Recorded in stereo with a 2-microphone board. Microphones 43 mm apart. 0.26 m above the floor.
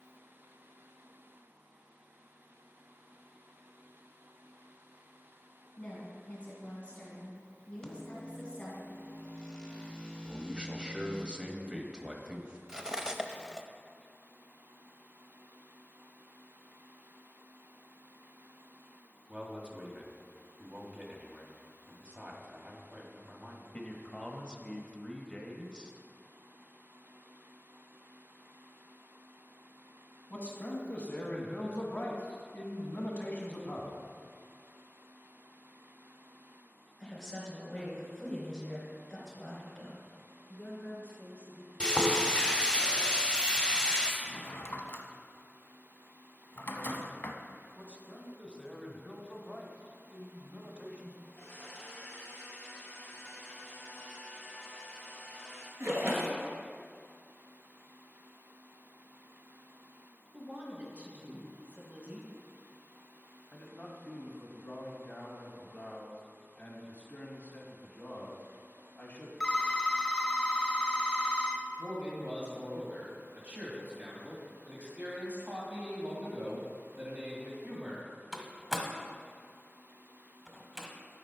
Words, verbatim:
No, answered Longstern. You sons of Southern. We shall share the same fate, I think. Well, let's wait it. We won't get anywhere. Besides, I haven't quite made my mind. Can you promise me three days? What strength is there in bills of rights, in limitations of power? I have sent it away with the fleet this year. That's what I have done. What strength is there in bills of rights, in limitations? Who wanted it to do? The lady? And if not being for the drawing down of the brows and the stern set of the jaw, I should. Morgan was, moreover, a cheerful scoundrel, an experience taught me long ago that an age of humor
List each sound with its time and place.
5.8 s a woman speaking: 30° left (ahead or behind), 2.5 m
7.8 s a microwave: 15° left (ahead or behind), 1.2 m
10.2 s a man speaking: 30° right (ahead or behind), 1.0 m
12.7 s cutlery clinking: 15° right (ahead or behind), 0.6 m
19.3 s a man speaking: 40° right (ahead or behind), 1.4 m
23.7 s a man speaking: 20° left (ahead or behind), 0.9 m
30.3 s a man speaking: 35° left (ahead or behind), 1.7 m
37.0 s a woman speaking: 5° left (ahead or behind), 3.5 m
40.5 s a woman speaking: 25° left (ahead or behind), 3 m
41.8 s frying: 20° left (ahead or behind), 1.5 m
44.2 s a drawer: 55° left (ahead or behind), 0.7 m
47.8 s a man speaking: 30° right (ahead or behind), 1.4 m
51.3 s a blender: 40° left (ahead or behind), 2.5 m
55.8 s a splash: 80° right, 1.4 m
60.3 s a woman speaking: 40° right (ahead or behind), 2 m
63.5 s a man speaking: 35° left (ahead or behind), 1.5 m
69.4 s a phone ringing: 15° left (ahead or behind), 0.5 m
71.8 s a man speaking: 40° right (ahead or behind), 2.0 m
78.3 s a door slam: 10° right (ahead or behind), 1.3 m